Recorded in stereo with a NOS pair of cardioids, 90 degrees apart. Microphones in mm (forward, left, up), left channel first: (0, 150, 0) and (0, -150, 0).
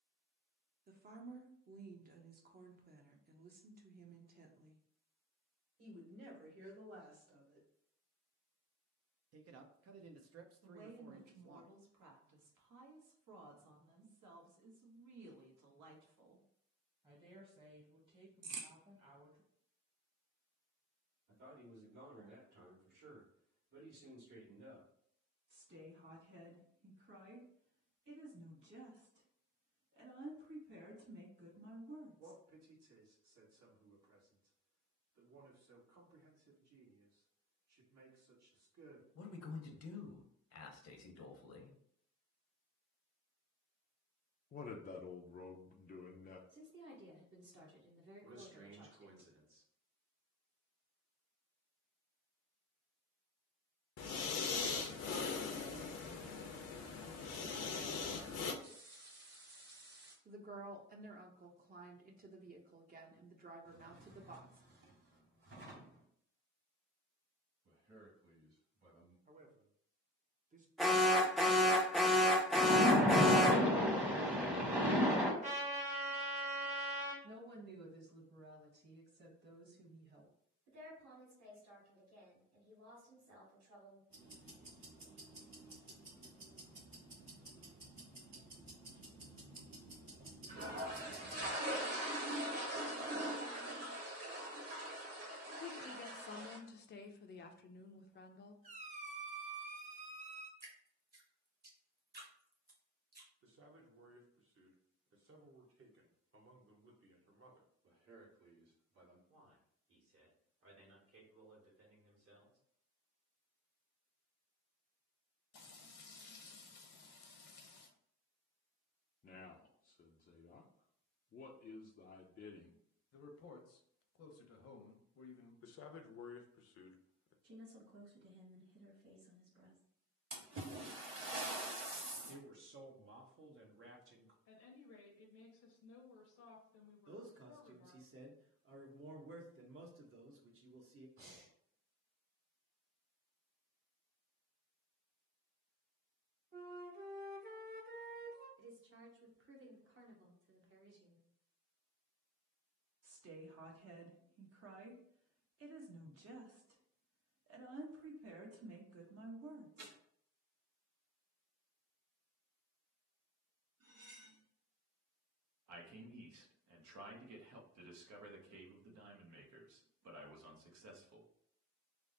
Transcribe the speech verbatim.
The farmer leaned on his corn planter and listened to him intently. He would never hear the last of it. Take it up, cut it into strips three or four inches long. The way in which mortals practice pious frauds on themselves is really delightful. I dare say it would take him half an hour to... I thought he was a goner that time for sure, but he soon straightened up. Stay, hothead, he cried. It is no jest, and I am prepared to make good my words. What pity 'tis, said some who were present, that one of so comprehensive genius should make such a scourge. What are we going to do? Asked Stacy dolefully. What had that old rogue been doing now? Since the idea had been started in the very What a strange coincidence. The girl and their uncle climbed into the vehicle again, and the driver mounted the box. The Heracles, but um... However, this... No one knew of his liberality except those whom he helped. But thereupon his face darkened again, and he lost himself in trouble. Couldn't we get someone to stay for the afternoon with Randall? The savage warriors pursued, and several were taken, among them Libya and her mother. The Heracles, by them. Why? He said. Are they not capable of defending themselves? Now, said Zadok, what is thy bidding? The reports, closer to home, were even... The savage warriors pursued. She nestled closer to him and hid her face on his breast. They were so muffled and wrapped in... At any rate, it makes us no worse off than we were... Those costumes, he said, are of more worth than most of those which you will see... It is charged with proving the carnival to the Parisians. Stay, hothead, he cried. It is no jest, and I am prepared to make good my words. I came east and tried to get help to discover the cave of the diamond makers, but I was unsuccessful.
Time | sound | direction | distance
0.9 | a woman speaking | 30° right | 0.8 m
5.8 | a woman speaking | 50° right | 1.8 m
9.3 | a man speaking | 55° right | 0.7 m
10.6 | a woman speaking | 70° right | 1.3 m
17.0 | a woman speaking | 15° right | 1.1 m
18.4 | a crack | 55° right | 0.8 m
21.3 | a man speaking | 65° right | 1.7 m
25.5 | a woman speaking | 35° right | 1.7 m
32.2 | a man speaking | 65° right | 1.5 m
39.1 | a man speaking | 60° left | 0.9 m
44.5 | a man speaking | 30° left | 0.5 m
46.5 | a woman speaking | 35° right | 1.0 m
48.2 | a man speaking | 45° right | 1.2 m
54.0 | breathing | 55° left | 0.7 m
58.6 | frying | 35° right | 1.2 m
60.2 | a woman speaking | 30° right | 0.8 m
63.6 | a drawer | 50° right | 2.0 m
67.7 | a man speaking | 45° right | 2 m
69.3 | a man speaking | 25° right | 0.7 m
70.8 | an alarm | straight ahead | 0.6 m
72.5 | a splash | 5° right | 0.9 m
75.4 | a trumpet | 25° right | 1.1 m
77.2 | a woman speaking | 35° right | 1.4 m
80.7 | a woman speaking | 60° right | 1.9 m
84.1 | ticking | 60° right | 1.6 m
90.5 | a toilet flushing | 50° right | 1.9 m
95.6 | a woman speaking | 35° left | 0.6 m
98.6 | a squeak | 25° right | 0.6 m
100.6 | dripping | 35° right | 1.2 m
103.4 | a man speaking | 45° right | 1.1 m
107.8 | a man speaking | 60° right | 1.6 m
109.3 | a man speaking | 55° right | 1.7 m
115.5 | frying | 40° left | 0.8 m
119.2 | a man speaking | 35° left | 0.5 m
123.1 | a man speaking | 55° left | 0.9 m
125.6 | a man speaking | 55° left | 0.7 m
127.4 | a woman speaking | 35° right | 1.5 m
130.3 | a splash | 45° right | 1.6 m
132.3 | a man speaking | 45° right | 0.7 m
134.5 | a woman speaking | 55° left | 0.9 m
137.1 | a man speaking | 45° right | 1.0 m
141.2 | breathing | 45° right | 2 m
146.5 | a flute | 30° right | 0.9 m
148.6 | a woman speaking | 40° right | 1.1 m
153.0 | a woman speaking | 50° right | 1.1 m
159.8 | a snare drum | 65° right | 1.3 m
163.8 | cutlery clinking | 55° right | 1.4 m
165.7 | a man speaking | 70° right | 0.9 m